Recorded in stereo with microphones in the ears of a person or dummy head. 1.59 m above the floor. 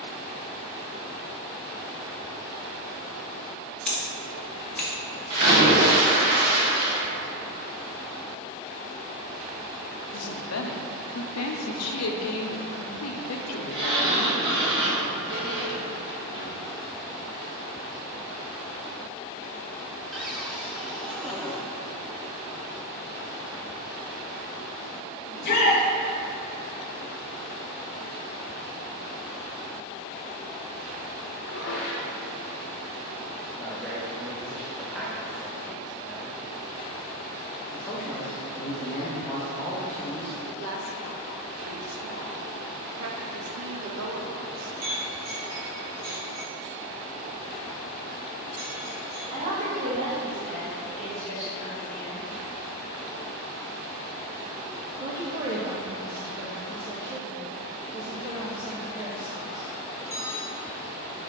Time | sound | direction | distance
3.9 | scissors | 5° left (ahead or behind) | 0.9 m
5.3 | a splash | 25° right (ahead or behind) | 0.7 m
10.1 | a woman speaking | 80° left | 0.6 m
13.7 | a sliding door | 30° right (ahead or behind) | 1.6 m
20.1 | a cupboard door | 5° right (ahead or behind) | 0.6 m
25.3 | a shout | 55° left (ahead or behind) | 1.4 m
31.5 | dishes clattering | 45° left (ahead or behind) | 0.7 m
33.6 | a man speaking | 5° left (ahead or behind) | 0.9 m
37.7 | a man speaking | 10° left (ahead or behind) | 1.3 m
40.5 | a woman speaking | 75° right (ahead or behind) | 0.9 m
44.8 | a clink | 50° right (ahead or behind) | 1.9 m
49.3 | a woman speaking | 35° right (ahead or behind) | 1.5 m
55.0 | a woman speaking | 25° right (ahead or behind) | 0.6 m
60.1 | a bell | 10° left (ahead or behind) | 0.6 m